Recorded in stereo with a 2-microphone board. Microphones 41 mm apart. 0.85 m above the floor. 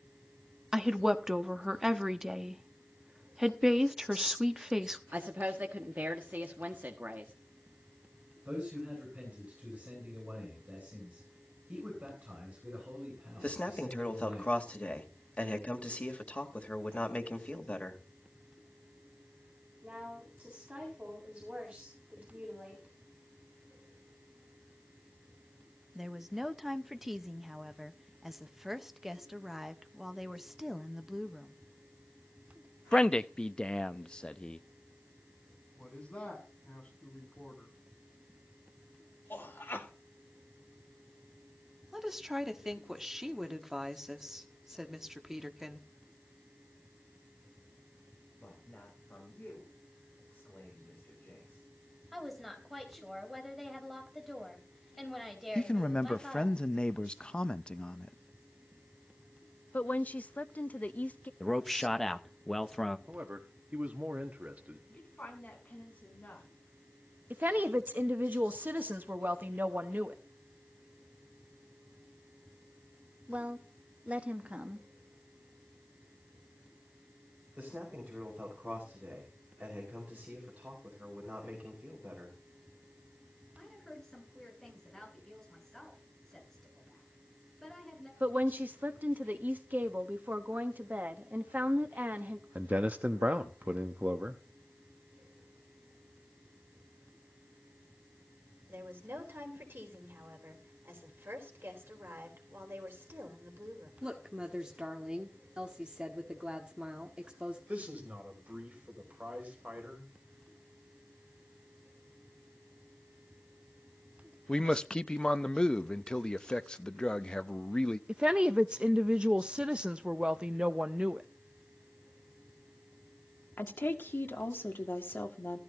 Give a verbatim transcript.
I had wept over her every day, had bathed her sweet face. I suppose they couldn't bear to see us win, said Grace. Those who had repented to the sending away of their sins, he would baptize with a holy power. The snapping turtle felt cross today, and had come to see if a talk with her would not make him feel better. Now, to stifle is worse than to mutilate. There was no time for teasing, however, as the first guest arrived while they were still in the blue room. Prendick be damned, said he. What is that? Asked the reporter. Let us try to think what she would advise us, said Mister Peterkin. But not from you, exclaimed Mister Jenks. I was not quite sure whether they had locked the door, and when I dared... He can remember friends and neighbors commenting on it. But when she slipped into the east gate... The rope shot out, well thrown. However, he was more interested. You'd find that penance enough. If any of its individual citizens were wealthy, no one knew it. Well, let him come. The snapping turtle felt cross today, and had come to see if a talk with her would not make him feel better. I have heard some queer things about the eels myself, said Stickleback. But I have never... But when she slipped into the east gable before going to bed, and found that Anne had... And Denniston Brown, put in Clover. There was no time for teasing, however, as the first guest arrived while they were still in the blue room. Look, Mother's darling, Elsie said with a glad smile, exposed... This is not a brief for the prize fighter. We must keep him on the move until the effects of the drug have really... If any of its individual citizens were wealthy, no one knew it. And take heed also to thyself in that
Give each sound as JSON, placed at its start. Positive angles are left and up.
{"t": 0.7, "sound": "a woman speaking", "side_deg": -15, "distance_m": 1.1}
{"t": 5.1, "sound": "a woman speaking", "side_deg": -45, "distance_m": 1.7}
{"t": 8.4, "sound": "a man speaking", "side_deg": -30, "distance_m": 8.5}
{"t": 13.4, "sound": "a man speaking", "side_deg": 30, "distance_m": 1.9}
{"t": 19.8, "sound": "a woman speaking", "side_deg": -30, "distance_m": 7.5}
{"t": 25.9, "sound": "a woman speaking", "side_deg": -10, "distance_m": 0.9}
{"t": 32.9, "sound": "a man speaking", "side_deg": 20, "distance_m": 0.6}
{"t": 35.8, "sound": "a man speaking", "side_deg": 25, "distance_m": 7.5}
{"t": 39.3, "sound": "a man speaking", "side_deg": 65, "distance_m": 2.0}
{"t": 41.9, "sound": "a woman speaking", "side_deg": -10, "distance_m": 1.4}
{"t": 48.4, "sound": "a man speaking", "side_deg": 35, "distance_m": 5.5}
{"t": 52.1, "sound": "a woman speaking", "side_deg": 0, "distance_m": 4.0}
{"t": 55.5, "sound": "a man speaking", "side_deg": 20, "distance_m": 0.6}
{"t": 59.7, "sound": "a woman speaking", "side_deg": 35, "distance_m": 0.6}
{"t": 61.4, "sound": "a man speaking", "side_deg": 5, "distance_m": 0.9}
{"t": 63.1, "sound": "a man speaking", "side_deg": -40, "distance_m": 1.1}
{"t": 64.9, "sound": "a woman speaking", "side_deg": 35, "distance_m": 6.5}
{"t": 67.3, "sound": "a woman speaking", "side_deg": -50, "distance_m": 1.1}
{"t": 73.3, "sound": "a woman speaking", "side_deg": -35, "distance_m": 1.3}
{"t": 77.6, "sound": "a man speaking", "side_deg": -35, "distance_m": 4.5}
{"t": 83.6, "sound": "a woman speaking", "side_deg": 10, "distance_m": 9.5}
{"t": 88.2, "sound": "a woman speaking", "side_deg": -50, "distance_m": 1.2}
{"t": 92.5, "sound": "a man speaking", "side_deg": -40, "distance_m": 0.8}
{"t": 98.7, "sound": "a woman speaking", "side_deg": -70, "distance_m": 3.5}
{"t": 104.0, "sound": "a woman speaking", "side_deg": -25, "distance_m": 1.6}
{"t": 107.7, "sound": "a man speaking", "side_deg": -40, "distance_m": 5.0}
{"t": 114.5, "sound": "a man speaking", "side_deg": 20, "distance_m": 0.7}
{"t": 118.1, "sound": "a woman speaking", "side_deg": -30, "distance_m": 0.5}
{"t": 123.6, "sound": "a woman speaking", "side_deg": 60, "distance_m": 2.0}